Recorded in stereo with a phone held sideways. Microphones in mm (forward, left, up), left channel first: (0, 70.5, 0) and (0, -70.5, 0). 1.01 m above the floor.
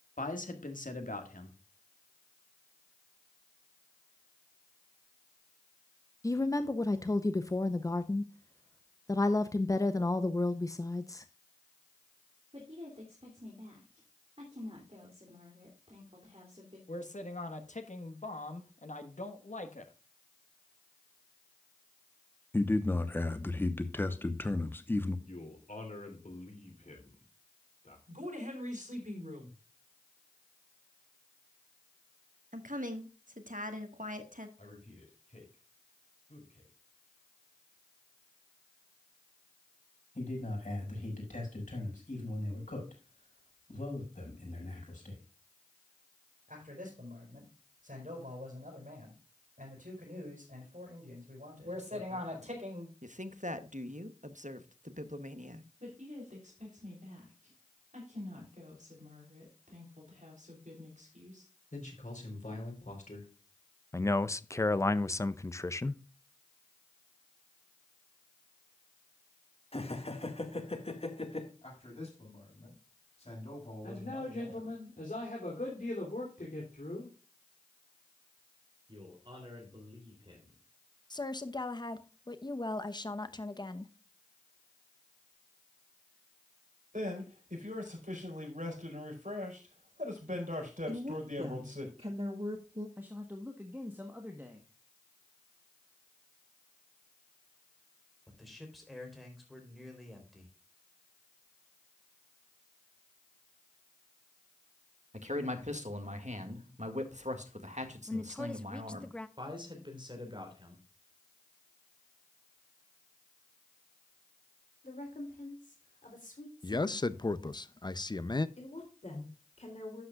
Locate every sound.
0.2 s a man speaking: 85° left, 1.9 m
6.2 s a woman speaking: 25° left (ahead or behind), 0.6 m
12.5 s a woman speaking: 45° right (ahead or behind), 3 m
16.9 s a man speaking: 65° left (ahead or behind), 1.4 m
22.5 s a man speaking: 15° left (ahead or behind), 0.8 m
25.3 s a man speaking: 70° left (ahead or behind), 3.5 m
28.1 s a woman speaking: 75° right (ahead or behind), 4 m
32.5 s a woman speaking: 80° right, 1.6 m
34.6 s a man speaking: 65° left (ahead or behind), 6 m
40.1 s a man speaking: 70° left (ahead or behind), 6 m
46.5 s a man speaking: 75° right (ahead or behind), 4.5 m
51.6 s a man speaking: 60° right (ahead or behind), 4 m
53.0 s a woman speaking: 70° right (ahead or behind), 0.9 m
55.8 s a woman speaking: 65° right (ahead or behind), 3.5 m
61.7 s a man speaking: 70° left (ahead or behind), 4 m
63.9 s a man speaking: 20° left (ahead or behind), 0.5 m
69.7 s laughter: 50° left (ahead or behind), 1.7 m
71.6 s a man speaking: 55° left (ahead or behind), 6.5 m
73.8 s a man speaking: 80° left, 3 m
78.9 s a man speaking: 35° right (ahead or behind), 3 m
81.1 s a woman speaking: 35° left (ahead or behind), 0.9 m
86.9 s a man speaking: 80° right, 4.5 m
90.9 s a woman speaking: 45° right (ahead or behind), 1.5 m
93.0 s a man speaking: 15° right (ahead or behind), 1.2 m
98.3 s a man speaking: centre (ahead or behind), 3.5 m
105.1 s a man speaking: 60° right (ahead or behind), 1.7 m
108.1 s a woman speaking: 10° left (ahead or behind), 0.7 m
109.4 s a man speaking: 35° right (ahead or behind), 3.5 m
114.8 s a woman speaking: 80° left, 3.5 m
116.6 s a man speaking: 35° left (ahead or behind), 0.6 m
118.6 s a woman speaking: 55° left (ahead or behind), 3 m